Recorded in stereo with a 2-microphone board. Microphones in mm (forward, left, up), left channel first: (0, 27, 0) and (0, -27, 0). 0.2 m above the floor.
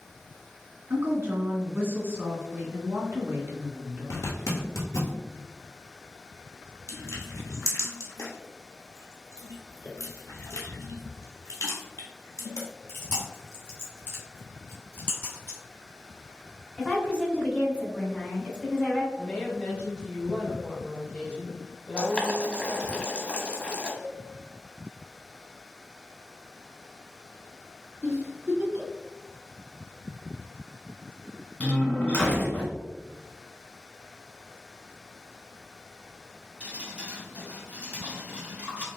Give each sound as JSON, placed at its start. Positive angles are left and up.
{"t": 0.9, "sound": "a woman speaking", "side_deg": -50, "distance_m": 1.9}
{"t": 4.1, "sound": "a zipper", "side_deg": 75, "distance_m": 1.2}
{"t": 6.9, "sound": "crushing", "side_deg": 80, "distance_m": 1.4}
{"t": 12.9, "sound": "chewing", "side_deg": 40, "distance_m": 1.8}
{"t": 16.8, "sound": "a woman speaking", "side_deg": 20, "distance_m": 1.8}
{"t": 19.2, "sound": "a woman speaking", "side_deg": 25, "distance_m": 1.6}
{"t": 22.0, "sound": "boiling", "side_deg": 20, "distance_m": 1.0}
{"t": 24.0, "sound": "a cowbell", "side_deg": 20, "distance_m": 1.2}
{"t": 28.0, "sound": "a giggle", "side_deg": -30, "distance_m": 2.0}
{"t": 31.6, "sound": "a door slam", "side_deg": 30, "distance_m": 1.5}
{"t": 36.6, "sound": "dripping", "side_deg": -30, "distance_m": 1.2}